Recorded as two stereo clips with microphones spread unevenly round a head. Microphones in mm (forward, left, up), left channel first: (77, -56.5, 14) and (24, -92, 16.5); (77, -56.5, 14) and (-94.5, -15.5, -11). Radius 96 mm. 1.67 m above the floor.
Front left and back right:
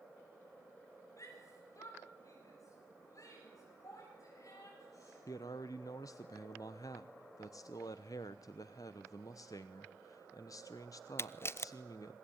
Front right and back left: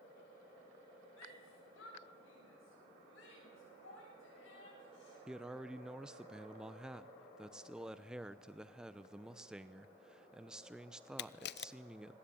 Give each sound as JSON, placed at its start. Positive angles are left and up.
{"t": 1.2, "sound": "a shout", "azimuth_deg": 5, "distance_m": 9.0}
{"t": 5.3, "sound": "a man speaking", "azimuth_deg": 75, "distance_m": 0.8}
{"t": 11.2, "sound": "a camera shutter", "azimuth_deg": -15, "distance_m": 0.7}